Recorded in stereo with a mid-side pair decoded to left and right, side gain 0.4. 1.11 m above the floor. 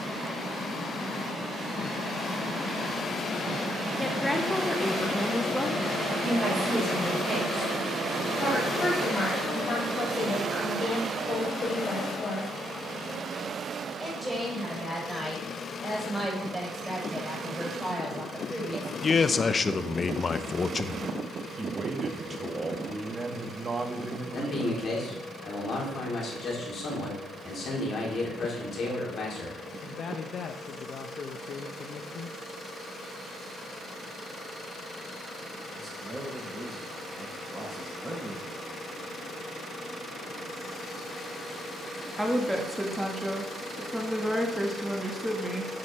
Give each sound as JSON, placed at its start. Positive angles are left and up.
{"t": 4.0, "sound": "a woman speaking", "azimuth_deg": 15, "distance_m": 0.8}
{"t": 6.1, "sound": "a woman speaking", "azimuth_deg": -40, "distance_m": 3.0}
{"t": 8.4, "sound": "a woman speaking", "azimuth_deg": 50, "distance_m": 4.5}
{"t": 14.0, "sound": "a woman speaking", "azimuth_deg": -5, "distance_m": 5.0}
{"t": 19.0, "sound": "a man speaking", "azimuth_deg": 40, "distance_m": 0.6}
{"t": 21.6, "sound": "a man speaking", "azimuth_deg": -35, "distance_m": 1.5}
{"t": 24.3, "sound": "a man speaking", "azimuth_deg": 60, "distance_m": 3.5}
{"t": 29.8, "sound": "a man speaking", "azimuth_deg": 60, "distance_m": 0.8}
{"t": 35.8, "sound": "a man speaking", "azimuth_deg": -20, "distance_m": 5.0}
{"t": 42.2, "sound": "a woman speaking", "azimuth_deg": 0, "distance_m": 1.7}